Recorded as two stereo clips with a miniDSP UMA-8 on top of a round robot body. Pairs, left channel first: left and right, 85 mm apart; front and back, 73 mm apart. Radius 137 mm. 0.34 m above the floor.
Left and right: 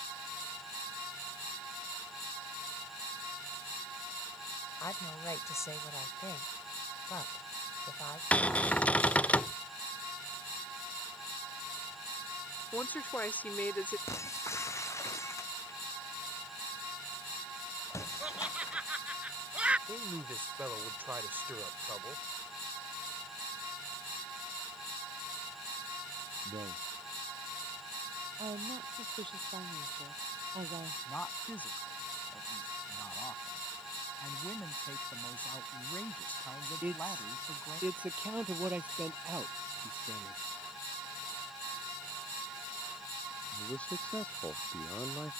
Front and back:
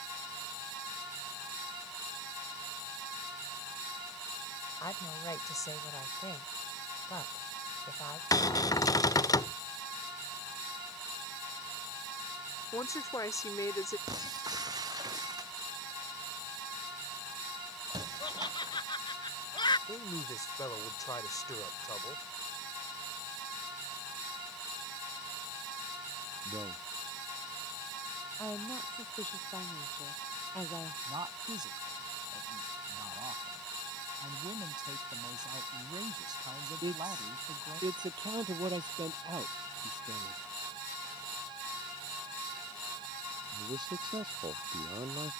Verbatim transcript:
I've no right to say what I think, but if I... Once or twice he made as if... They knew this fellow would try to stir up trouble. No. I am not suspicious by nature, as I... Not physically, at least not often. And women take the most outrageous kinds of it's, flattery for granted. It's a count of what I spent out, he stammered. I was successful beyond my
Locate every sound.
4.8 s a woman speaking: 35° left
8.3 s a cupboard door: 20° left
12.7 s a woman speaking: 25° left
14.1 s breaking glass: 145° left
18.2 s laughter: 15° right
19.9 s a man speaking: 25° right
26.4 s a man speaking: 120° right
28.4 s a woman speaking: 65° right
31.1 s a man speaking: 160° left
36.8 s a man speaking: 165° right
43.5 s a man speaking: 165° left